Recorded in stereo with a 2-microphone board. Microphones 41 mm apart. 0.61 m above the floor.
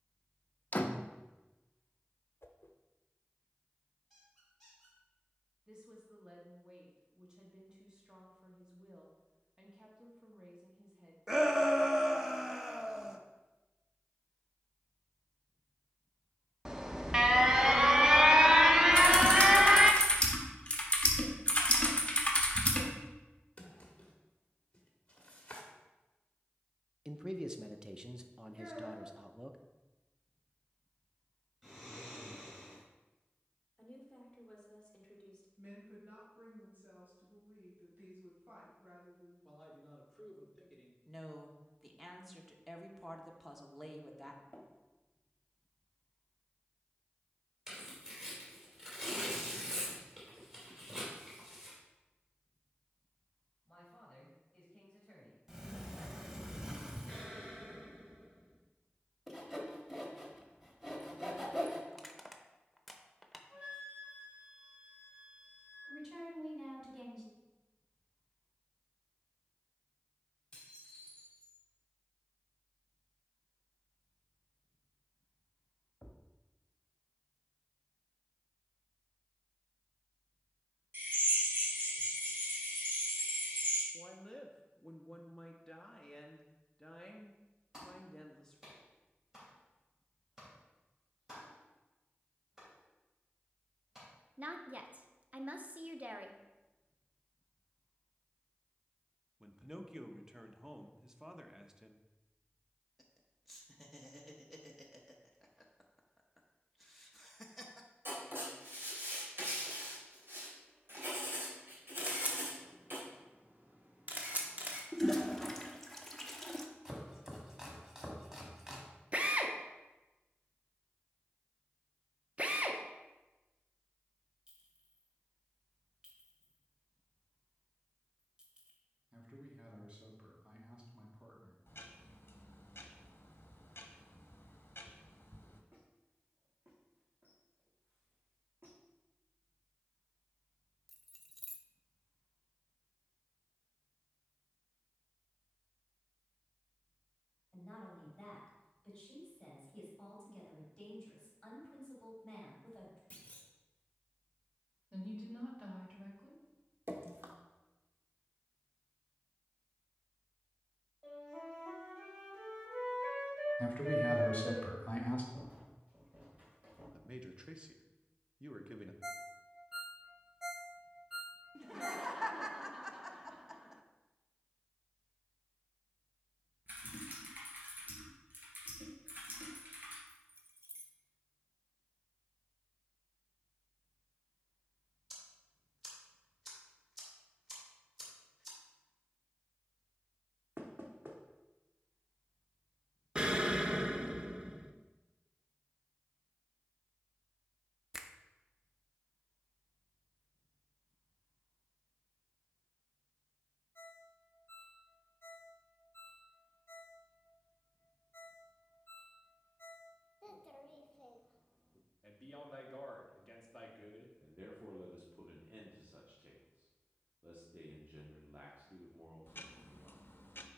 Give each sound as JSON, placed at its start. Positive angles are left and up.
{"t": 0.7, "sound": "a door slam", "side_deg": 45, "distance_m": 0.5}
{"t": 2.4, "sound": "a whoosh", "side_deg": 80, "distance_m": 0.7}
{"t": 4.1, "sound": "a squeak", "side_deg": 5, "distance_m": 3.5}
{"t": 5.7, "sound": "a woman speaking", "side_deg": -20, "distance_m": 1.3}
{"t": 11.3, "sound": "a shout", "side_deg": -10, "distance_m": 0.7}
{"t": 16.6, "sound": "an alarm", "side_deg": -15, "distance_m": 0.6}
{"t": 18.9, "sound": "typing on a keyboard", "side_deg": 25, "distance_m": 1.2}
{"t": 23.6, "sound": "a drawer", "side_deg": 30, "distance_m": 1.3}
{"t": 27.1, "sound": "a man speaking", "side_deg": -15, "distance_m": 0.6}
{"t": 28.6, "sound": "a child speaking", "side_deg": -20, "distance_m": 1.3}
{"t": 31.6, "sound": "snoring", "side_deg": -10, "distance_m": 4.0}
{"t": 33.8, "sound": "a woman speaking", "side_deg": 20, "distance_m": 1.8}
{"t": 35.6, "sound": "a woman speaking", "side_deg": -45, "distance_m": 2.5}
{"t": 39.5, "sound": "a man speaking", "side_deg": 0, "distance_m": 1.7}
{"t": 41.1, "sound": "a woman speaking", "side_deg": -5, "distance_m": 1.1}
{"t": 44.5, "sound": "tapping", "side_deg": 40, "distance_m": 1.3}
{"t": 47.7, "sound": "tearing paper", "side_deg": -10, "distance_m": 3.0}
{"t": 53.6, "sound": "a man speaking", "side_deg": 20, "distance_m": 2.5}
{"t": 55.5, "sound": "a sliding door", "side_deg": -15, "distance_m": 1.0}
{"t": 57.1, "sound": "an explosion", "side_deg": -5, "distance_m": 3.0}
{"t": 59.3, "sound": "sawing", "side_deg": -5, "distance_m": 1.4}
{"t": 61.9, "sound": "crushing", "side_deg": 0, "distance_m": 0.7}
{"t": 63.5, "sound": "a flute", "side_deg": -25, "distance_m": 2.5}
{"t": 65.9, "sound": "a woman speaking", "side_deg": -15, "distance_m": 3.5}
{"t": 70.5, "sound": "dishes clattering", "side_deg": 20, "distance_m": 3.0}
{"t": 76.0, "sound": "a thud", "side_deg": 45, "distance_m": 0.8}
{"t": 80.9, "sound": "a drill", "side_deg": -55, "distance_m": 3.0}
{"t": 83.9, "sound": "a woman speaking", "side_deg": 15, "distance_m": 0.7}
{"t": 87.7, "sound": "a clap", "side_deg": -15, "distance_m": 3.0}
{"t": 94.4, "sound": "a woman speaking", "side_deg": -35, "distance_m": 0.7}
{"t": 99.4, "sound": "a man speaking", "side_deg": -10, "distance_m": 0.7}
{"t": 103.0, "sound": "laughter", "side_deg": 0, "distance_m": 0.7}
{"t": 108.0, "sound": "writing", "side_deg": -65, "distance_m": 3.5}
{"t": 112.0, "sound": "a camera shutter", "side_deg": -40, "distance_m": 1.1}
{"t": 114.9, "sound": "a toilet flushing", "side_deg": 5, "distance_m": 0.9}
{"t": 116.8, "sound": "chopping", "side_deg": -10, "distance_m": 1.5}
{"t": 119.1, "sound": "a drill", "side_deg": -30, "distance_m": 0.7}
{"t": 124.5, "sound": "a clink", "side_deg": -20, "distance_m": 1.5}
{"t": 129.1, "sound": "a man speaking", "side_deg": -25, "distance_m": 1.5}
{"t": 131.7, "sound": "ticking", "side_deg": 65, "distance_m": 1.0}
{"t": 135.7, "sound": "a squeak", "side_deg": -60, "distance_m": 4.0}
{"t": 140.9, "sound": "keys jangling", "side_deg": 0, "distance_m": 0.6}
{"t": 147.5, "sound": "a woman speaking", "side_deg": 15, "distance_m": 4.0}
{"t": 153.1, "sound": "a clunk", "side_deg": 35, "distance_m": 1.1}
{"t": 154.9, "sound": "a woman speaking", "side_deg": -30, "distance_m": 3.0}
{"t": 156.9, "sound": "dripping", "side_deg": -65, "distance_m": 0.9}
{"t": 161.0, "sound": "a flute", "side_deg": -10, "distance_m": 1.7}
{"t": 163.6, "sound": "a man speaking", "side_deg": 35, "distance_m": 1.2}
{"t": 165.3, "sound": "a rattle", "side_deg": -35, "distance_m": 2.5}
{"t": 166.9, "sound": "a man speaking", "side_deg": -25, "distance_m": 0.7}
{"t": 169.0, "sound": "a ringtone", "side_deg": -10, "distance_m": 0.6}
{"t": 171.6, "sound": "laughter", "side_deg": -10, "distance_m": 0.7}
{"t": 176.7, "sound": "typing on a keyboard", "side_deg": -40, "distance_m": 2.0}
{"t": 180.1, "sound": "keys jangling", "side_deg": -70, "distance_m": 0.7}
{"t": 185.1, "sound": "ticking", "side_deg": -5, "distance_m": 2.5}
{"t": 190.6, "sound": "knocking", "side_deg": -55, "distance_m": 1.1}
{"t": 193.2, "sound": "an explosion", "side_deg": -25, "distance_m": 0.5}
{"t": 197.9, "sound": "a finger snap", "side_deg": -10, "distance_m": 0.5}
{"t": 203.8, "sound": "a ringtone", "side_deg": 55, "distance_m": 1.3}
{"t": 210.2, "sound": "a child speaking", "side_deg": 15, "distance_m": 0.9}
{"t": 212.0, "sound": "a man speaking", "side_deg": 10, "distance_m": 1.3}
{"t": 214.2, "sound": "a man speaking", "side_deg": -45, "distance_m": 0.9}
{"t": 219.3, "sound": "ticking", "side_deg": 55, "distance_m": 0.5}